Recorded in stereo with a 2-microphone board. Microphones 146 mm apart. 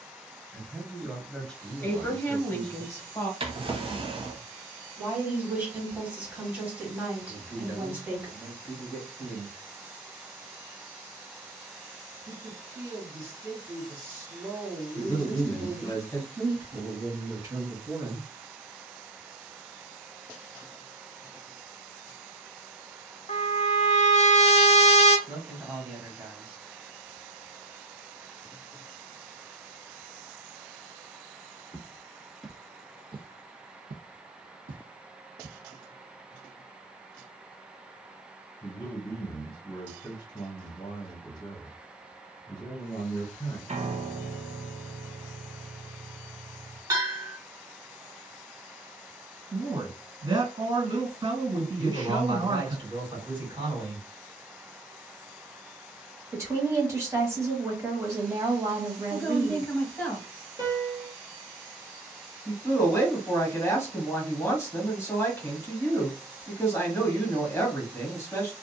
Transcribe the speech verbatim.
And how do you approach realizing Abraham this Lincoln's instinct? father. Why these wish impulses come just at night Well, who and when knows? they Most people get fear. You could feel distinctly the slow, The little movement was helpful when the turn before him. Look into all the other guys. The blue demons were as headstrong and violent as ever, as ever on their pack. Lord, that our little fellow would be a shell of our rights to girls like Lizzie Connolly. Between the interstices of wicker was a narrow line of red. I'll go and thank her myself. He flew away before I could ask him why he wants them, and so I came to you, because I know you know everything, especially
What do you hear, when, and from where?
0.5 s a man speaking: 5° left (ahead or behind), 1.0 m
1.8 s a woman speaking: 20° left (ahead or behind), 1.0 m
3.4 s a drawer: 40° right (ahead or behind), 0.7 m
5.0 s a woman speaking: 10° right (ahead or behind), 1.6 m
7.3 s a man speaking: 15° right (ahead or behind), 1.0 m
12.3 s a woman speaking: 35° right (ahead or behind), 2 m
14.9 s a man speaking: 20° left (ahead or behind), 1.5 m
16.4 s a man speaking: 20° right (ahead or behind), 1.2 m
23.3 s a trumpet: 50° left (ahead or behind), 0.5 m
25.3 s a man speaking: 15° right (ahead or behind), 1.0 m
31.7 s footsteps: 15° left (ahead or behind), 1.0 m; by 35.6 s 65° right (ahead or behind), 1.3 m
38.6 s a man speaking: 30° left (ahead or behind), 1.2 m
43.7 s a piano: 50° right (ahead or behind), 0.6 m
46.9 s a bell: 25° right (ahead or behind), 1.5 m
49.5 s a man speaking: 35° right (ahead or behind), 2 m
51.8 s a man speaking: 35° right (ahead or behind), 1.9 m
56.3 s a woman speaking: 20° right (ahead or behind), 1.1 m
59.1 s a woman speaking: 15° left (ahead or behind), 1.3 m
60.6 s a piano: 25° right (ahead or behind), 0.8 m
62.5 s a man speaking: 20° left (ahead or behind), 1.4 m